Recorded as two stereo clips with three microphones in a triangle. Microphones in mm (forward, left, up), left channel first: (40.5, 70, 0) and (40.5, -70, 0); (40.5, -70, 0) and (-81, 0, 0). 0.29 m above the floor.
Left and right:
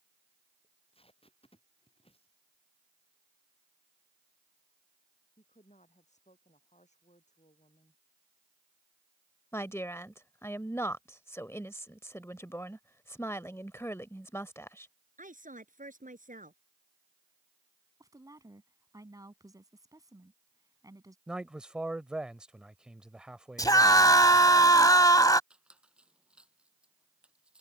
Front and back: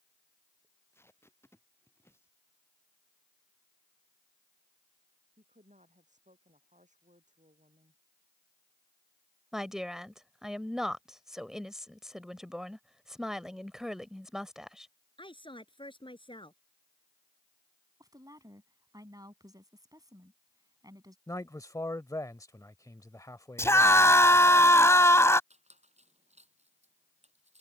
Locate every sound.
0.6 s tape being pulled: 45° left
5.4 s a woman speaking: 125° left
9.5 s a woman speaking: 70° left
15.2 s a woman speaking: 80° right
18.0 s a woman speaking: 150° right
21.3 s a man speaking: 15° right
23.6 s a scream: 35° left
25.5 s a squeak: 175° right